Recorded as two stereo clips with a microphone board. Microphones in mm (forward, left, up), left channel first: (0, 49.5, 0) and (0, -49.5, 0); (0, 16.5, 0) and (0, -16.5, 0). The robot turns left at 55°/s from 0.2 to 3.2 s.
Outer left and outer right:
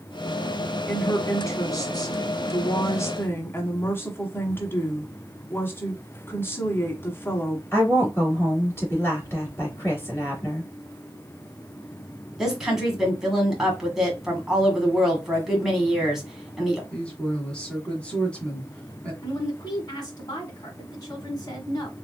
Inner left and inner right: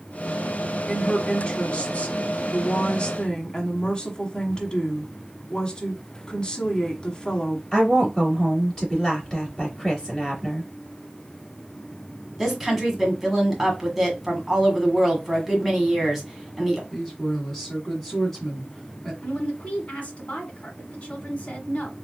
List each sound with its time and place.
0.9 s a woman speaking: 165° left, 1.2 m; by 7.6 s 35° left, 1.2 m
7.7 s a woman speaking: 25° left (ahead or behind), 2.5 m
12.4 s a woman speaking: 5° right (ahead or behind), 1.6 m
16.9 s a woman speaking: 10° left (ahead or behind), 2 m
19.2 s a woman speaking: 40° left (ahead or behind), 1.7 m